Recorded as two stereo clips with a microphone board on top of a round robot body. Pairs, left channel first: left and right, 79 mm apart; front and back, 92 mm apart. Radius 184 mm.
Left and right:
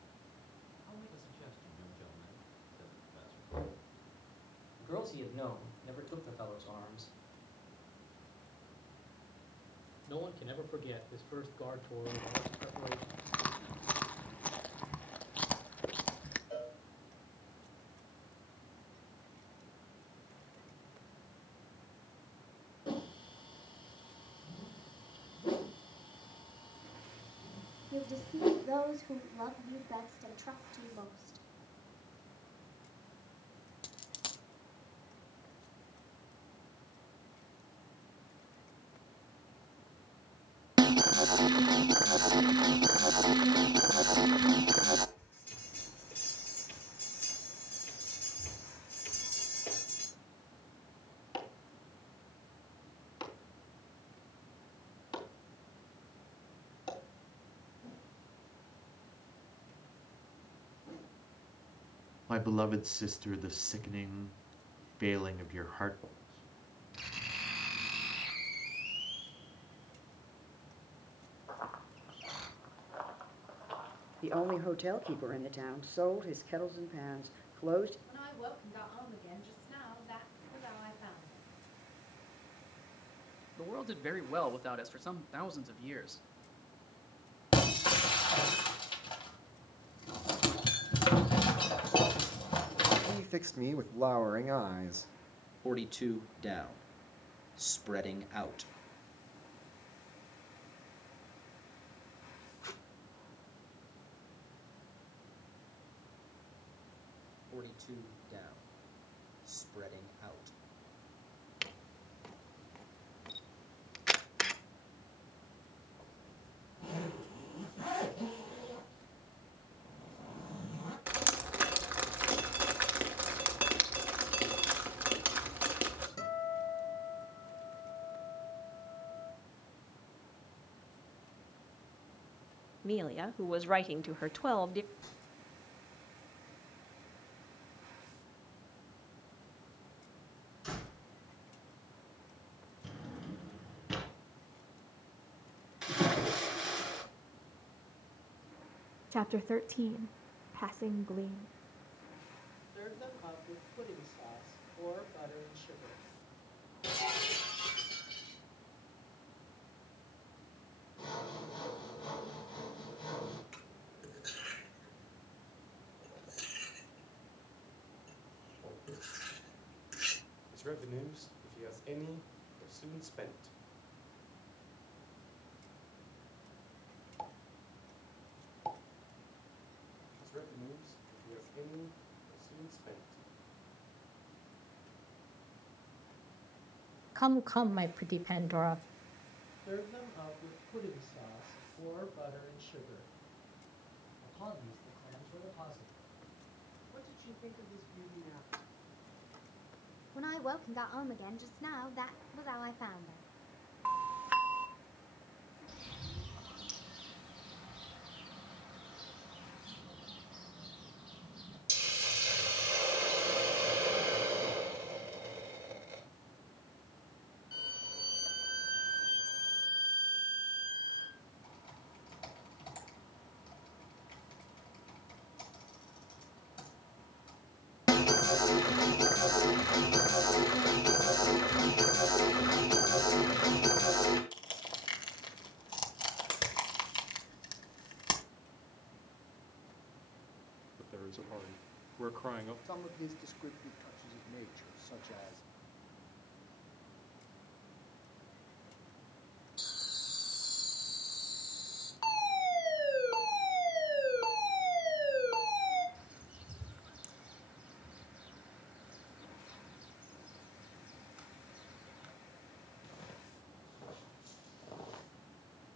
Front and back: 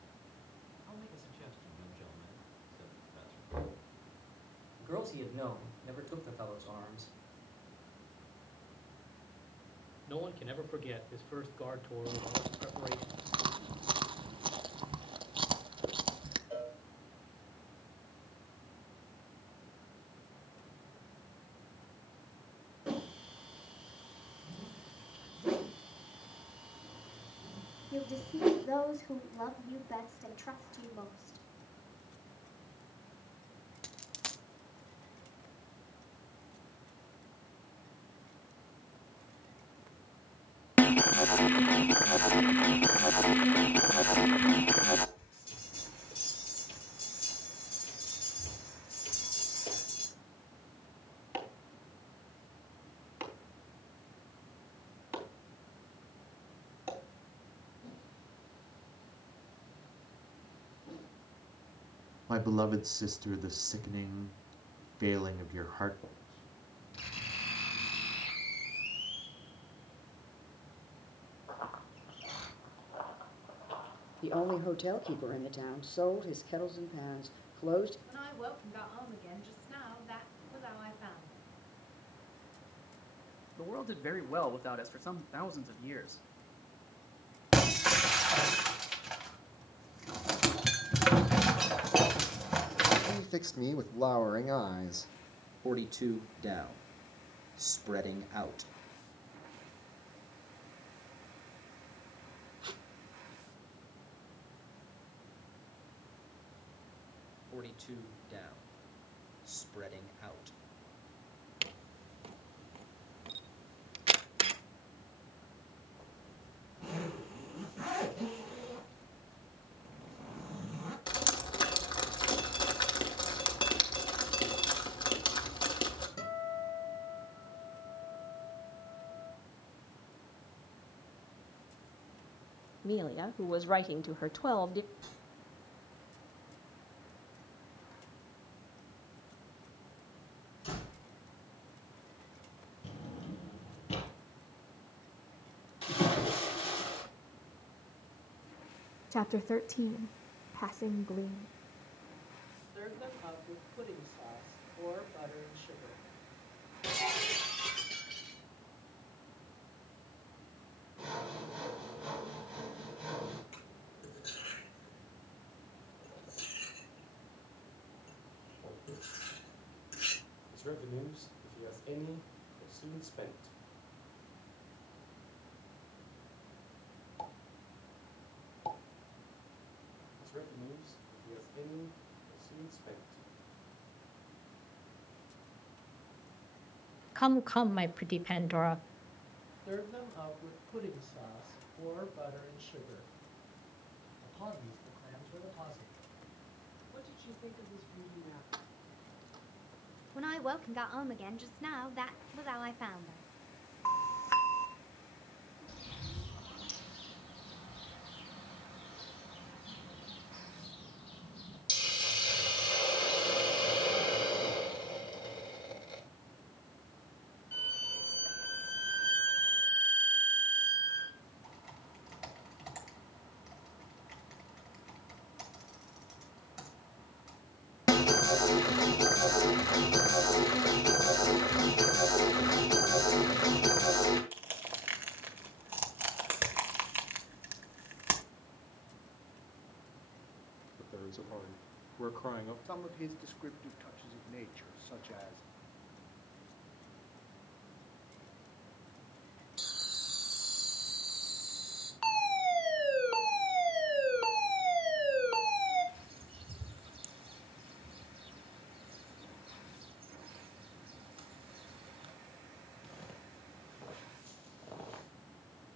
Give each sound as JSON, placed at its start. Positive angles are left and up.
{"t": 0.9, "sound": "a man speaking", "azimuth_deg": 90, "distance_m": 6.0}
{"t": 3.5, "sound": "knocking", "azimuth_deg": 105, "distance_m": 5.0}
{"t": 4.8, "sound": "a man speaking", "azimuth_deg": 125, "distance_m": 2.5}
{"t": 10.1, "sound": "a man speaking", "azimuth_deg": 75, "distance_m": 2.0}
{"t": 12.1, "sound": "chewing", "azimuth_deg": 160, "distance_m": 0.6}
{"t": 16.5, "sound": "a cowbell", "azimuth_deg": 115, "distance_m": 7.0}
{"t": 22.9, "sound": "a whoosh", "azimuth_deg": 100, "distance_m": 1.8}
{"t": 27.9, "sound": "a woman speaking", "azimuth_deg": -55, "distance_m": 2.5}
{"t": 33.8, "sound": "a dropped coin", "azimuth_deg": 80, "distance_m": 0.5}
{"t": 40.8, "sound": "an alarm", "azimuth_deg": -70, "distance_m": 0.6}
{"t": 45.2, "sound": "a bell", "azimuth_deg": 20, "distance_m": 7.0}
{"t": 51.3, "sound": "chopping", "azimuth_deg": 115, "distance_m": 3.5}
{"t": 57.8, "sound": "a whoosh", "azimuth_deg": 35, "distance_m": 3.0}
{"t": 62.3, "sound": "a man speaking", "azimuth_deg": -165, "distance_m": 1.6}
{"t": 66.0, "sound": "writing", "azimuth_deg": -5, "distance_m": 4.0}
{"t": 71.5, "sound": "running footsteps", "azimuth_deg": 50, "distance_m": 1.9}
{"t": 74.2, "sound": "a woman speaking", "azimuth_deg": -25, "distance_m": 1.5}
{"t": 78.1, "sound": "a woman speaking", "azimuth_deg": 85, "distance_m": 8.0}
{"t": 83.6, "sound": "a man speaking", "azimuth_deg": -10, "distance_m": 1.3}
{"t": 87.5, "sound": "breaking glass", "azimuth_deg": 95, "distance_m": 2.0}
{"t": 93.1, "sound": "a man speaking", "azimuth_deg": -35, "distance_m": 1.1}
{"t": 95.6, "sound": "a man speaking", "azimuth_deg": 180, "distance_m": 1.4}
{"t": 102.6, "sound": "tape being pulled", "azimuth_deg": 145, "distance_m": 0.8}
{"t": 107.5, "sound": "a man speaking", "azimuth_deg": -90, "distance_m": 1.8}
{"t": 111.6, "sound": "a camera shutter", "azimuth_deg": 175, "distance_m": 0.6}
{"t": 116.0, "sound": "a zipper", "azimuth_deg": 90, "distance_m": 7.5}
{"t": 121.1, "sound": "dripping", "azimuth_deg": -25, "distance_m": 2.0}
{"t": 126.2, "sound": "a guitar", "azimuth_deg": 50, "distance_m": 4.5}
{"t": 132.8, "sound": "a woman speaking", "azimuth_deg": 10, "distance_m": 0.8}
{"t": 134.9, "sound": "a whoosh", "azimuth_deg": 130, "distance_m": 6.0}
{"t": 140.6, "sound": "a door slam", "azimuth_deg": 5, "distance_m": 6.0}
{"t": 142.8, "sound": "a drawer", "azimuth_deg": 0, "distance_m": 2.0}
{"t": 145.8, "sound": "a splash", "azimuth_deg": -5, "distance_m": 4.5}
{"t": 149.1, "sound": "a woman speaking", "azimuth_deg": -40, "distance_m": 0.8}
{"t": 152.7, "sound": "a woman speaking", "azimuth_deg": 110, "distance_m": 3.5}
{"t": 156.8, "sound": "breaking glass", "azimuth_deg": 90, "distance_m": 5.5}
{"t": 161.0, "sound": "sawing", "azimuth_deg": 100, "distance_m": 4.5}
{"t": 163.5, "sound": "cutlery clinking", "azimuth_deg": -5, "distance_m": 6.0}
{"t": 170.5, "sound": "a man speaking", "azimuth_deg": 0, "distance_m": 3.5}
{"t": 177.2, "sound": "a pop", "azimuth_deg": 15, "distance_m": 2.0}
{"t": 180.2, "sound": "a man speaking", "azimuth_deg": 50, "distance_m": 6.5}
{"t": 187.2, "sound": "a woman speaking", "azimuth_deg": -80, "distance_m": 1.0}
{"t": 189.7, "sound": "a woman speaking", "azimuth_deg": 85, "distance_m": 6.0}
{"t": 194.2, "sound": "a man speaking", "azimuth_deg": 90, "distance_m": 5.5}
{"t": 196.9, "sound": "a woman speaking", "azimuth_deg": 45, "distance_m": 5.5}
{"t": 198.5, "sound": "keys jangling", "azimuth_deg": -145, "distance_m": 0.9}
{"t": 200.2, "sound": "a woman speaking", "azimuth_deg": 105, "distance_m": 1.0}
{"t": 203.8, "sound": "a doorbell", "azimuth_deg": -35, "distance_m": 1.4}
{"t": 205.7, "sound": "a bird", "azimuth_deg": -10, "distance_m": 4.0}
{"t": 211.7, "sound": "a hiss", "azimuth_deg": -30, "distance_m": 3.5}
{"t": 217.5, "sound": "a violin", "azimuth_deg": 65, "distance_m": 3.5}
{"t": 221.4, "sound": "typing on a keyboard", "azimuth_deg": 95, "distance_m": 8.5}
{"t": 227.9, "sound": "an alarm", "azimuth_deg": 50, "distance_m": 2.0}
{"t": 234.3, "sound": "crushing", "azimuth_deg": 110, "distance_m": 1.6}
{"t": 240.8, "sound": "a man speaking", "azimuth_deg": -15, "distance_m": 1.6}
{"t": 242.7, "sound": "a man speaking", "azimuth_deg": 75, "distance_m": 1.5}
{"t": 249.6, "sound": "laughter", "azimuth_deg": 95, "distance_m": 4.0}
{"t": 252.0, "sound": "a fire alarm", "azimuth_deg": 80, "distance_m": 3.0}
{"t": 255.9, "sound": "a bird", "azimuth_deg": -165, "distance_m": 1.1}
{"t": 262.8, "sound": "footsteps", "azimuth_deg": 85, "distance_m": 3.5}